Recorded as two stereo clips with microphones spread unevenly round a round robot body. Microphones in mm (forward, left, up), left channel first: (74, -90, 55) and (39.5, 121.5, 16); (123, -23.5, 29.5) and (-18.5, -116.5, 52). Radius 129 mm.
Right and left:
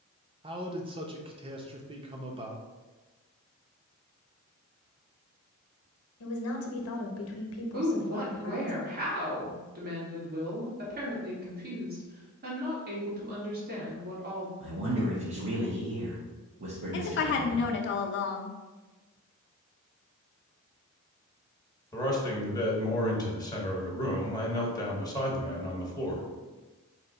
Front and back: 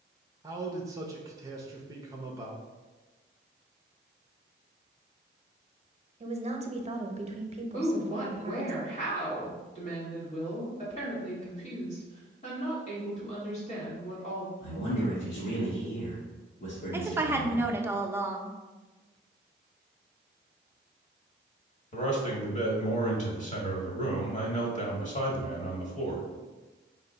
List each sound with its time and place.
0.4 s a man speaking: 140° left, 0.5 m
6.2 s a woman speaking: 90° right, 0.8 m
7.7 s a woman speaking: 75° left, 1.5 m
14.6 s a man speaking: 80° left, 0.9 m
16.9 s a woman speaking: 65° right, 0.5 m
21.9 s a man speaking: 5° right, 1.3 m